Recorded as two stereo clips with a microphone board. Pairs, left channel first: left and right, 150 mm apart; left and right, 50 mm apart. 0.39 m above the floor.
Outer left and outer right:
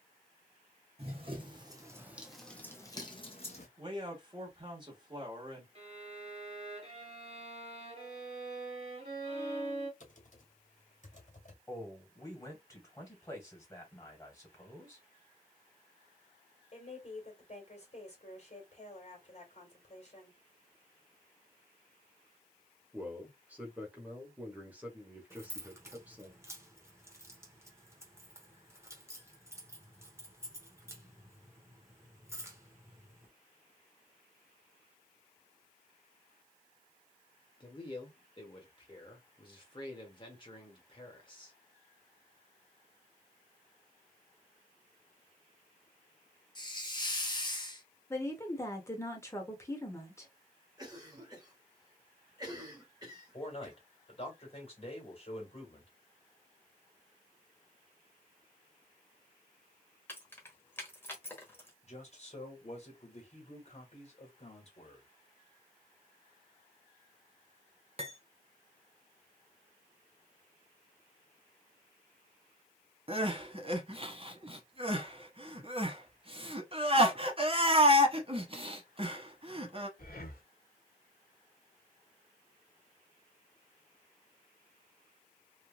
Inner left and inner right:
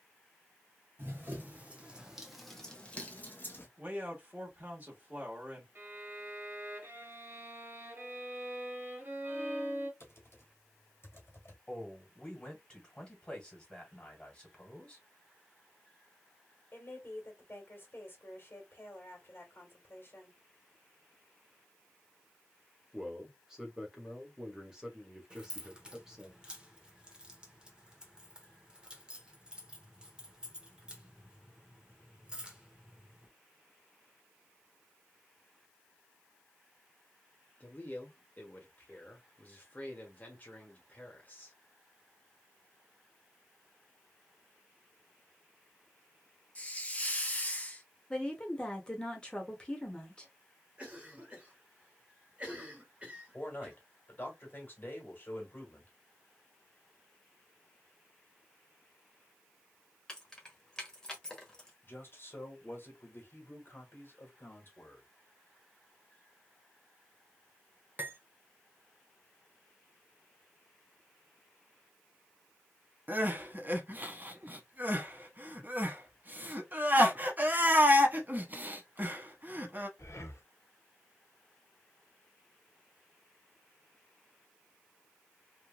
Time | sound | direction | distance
1.0 | running footsteps | 45° right (ahead or behind) | 1.2 m
3.8 | a man speaking | 30° right (ahead or behind) | 1.3 m
5.8 | a violin | 40° right (ahead or behind) | 1.4 m
10.0 | typing on a keyboard | 55° left (ahead or behind) | 1.7 m
11.7 | a man speaking | 20° left (ahead or behind) | 1.9 m
16.7 | a woman speaking | 45° left (ahead or behind) | 1.7 m
22.9 | a man speaking | 10° right (ahead or behind) | 1.0 m
25.3 | keys jangling | 20° right (ahead or behind) | 0.8 m
37.6 | a man speaking | 30° left (ahead or behind) | 0.9 m
46.5 | a hiss | 30° left (ahead or behind) | 0.7 m
48.1 | a woman speaking | 20° left (ahead or behind) | 0.9 m
50.8 | a cough | 25° right (ahead or behind) | 1.7 m
53.3 | a man speaking | 40° left (ahead or behind) | 1.9 m
60.1 | keys jangling | 15° left (ahead or behind) | 1.0 m
61.8 | a man speaking | 45° left (ahead or behind) | 1.4 m
68.0 | cutlery clinking | 45° right (ahead or behind) | 0.7 m
73.1 | crying | 40° right (ahead or behind) | 0.7 m
80.0 | breathing | 85° left | 0.9 m